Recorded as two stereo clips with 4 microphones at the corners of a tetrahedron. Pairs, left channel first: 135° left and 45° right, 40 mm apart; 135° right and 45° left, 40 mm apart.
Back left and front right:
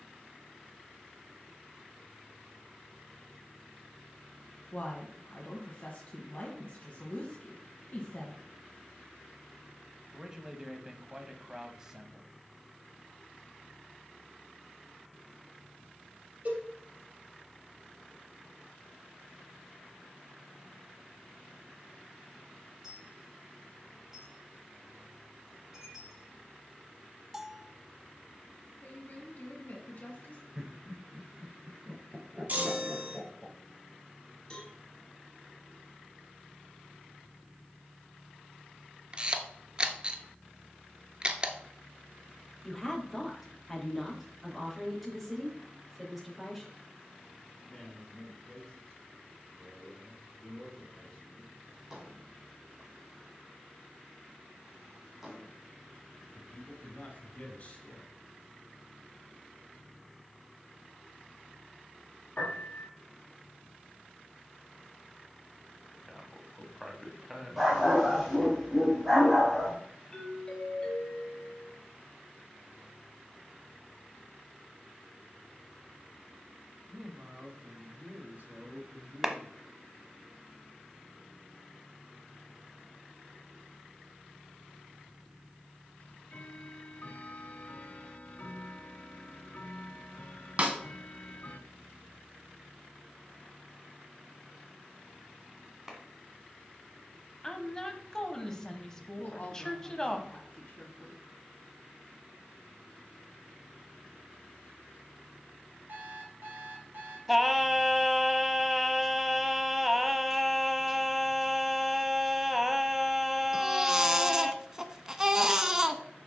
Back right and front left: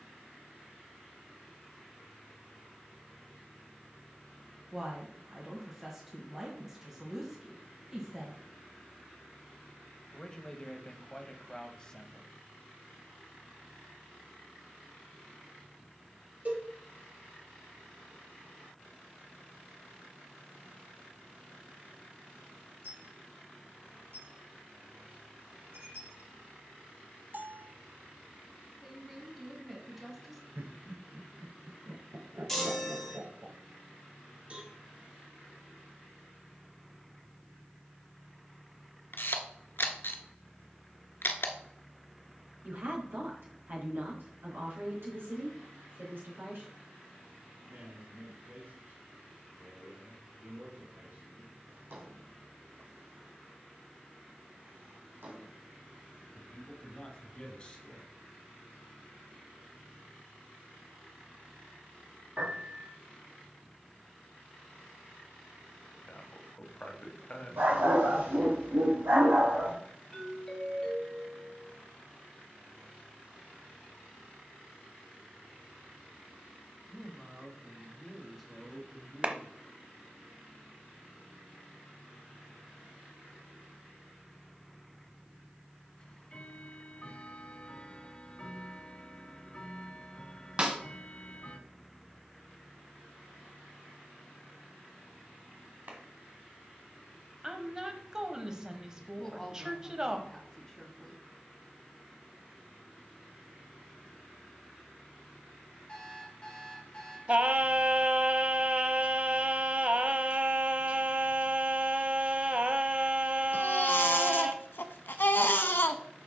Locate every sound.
4.7 s a woman speaking: 115° left, 1.7 m
10.1 s a man speaking: 95° right, 1.0 m
16.4 s a cowbell: 5° right, 4.5 m
22.8 s a dropped coin: 30° left, 3.5 m
27.3 s a bell: 30° left, 0.5 m
28.8 s a woman speaking: 130° left, 2.5 m
30.6 s laughter: 25° left, 3.5 m
32.5 s a chime: 50° right, 2.5 m
34.5 s a cowbell: 80° left, 2.0 m
39.1 s a camera shutter: 105° right, 0.9 m
42.6 s a woman speaking: 40° left, 3.5 m
47.6 s a man speaking: 70° left, 3.5 m
51.7 s a drawer: 30° left, 4 m
56.4 s a man speaking: 165° left, 2 m
62.4 s a piano: 80° left, 2.5 m
66.0 s a man speaking: 130° right, 1.1 m
67.6 s a dog barking: 40° left, 3.5 m
70.1 s a doorbell: 155° left, 1.9 m
76.9 s a man speaking: 40° right, 2.5 m
79.2 s a clap: 20° left, 0.8 m
86.0 s ticking: 165° left, 1.0 m
90.6 s a snare drum: 10° right, 1.2 m
95.9 s a clap: 30° left, 1.8 m
97.4 s a woman speaking: 90° left, 1.0 m
99.2 s a woman speaking: 155° left, 1.4 m
105.9 s an alarm clock: 70° right, 2.5 m
107.3 s singing: 40° left, 0.5 m
113.5 s a baby crying: 120° right, 0.6 m